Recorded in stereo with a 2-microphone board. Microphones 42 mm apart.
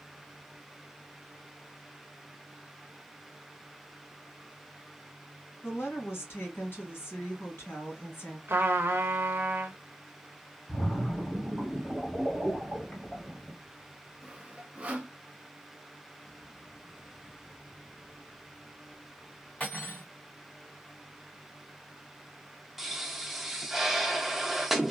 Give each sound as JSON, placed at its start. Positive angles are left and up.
{"t": 5.6, "sound": "a woman speaking", "side_deg": 55, "distance_m": 2.0}
{"t": 8.5, "sound": "a trumpet", "side_deg": -55, "distance_m": 0.7}
{"t": 10.7, "sound": "a splash", "side_deg": 25, "distance_m": 2.5}
{"t": 14.2, "sound": "sawing", "side_deg": -25, "distance_m": 0.8}
{"t": 19.6, "sound": "cutlery clinking", "side_deg": 30, "distance_m": 2.5}
{"t": 22.8, "sound": "a pop", "side_deg": -5, "distance_m": 0.5}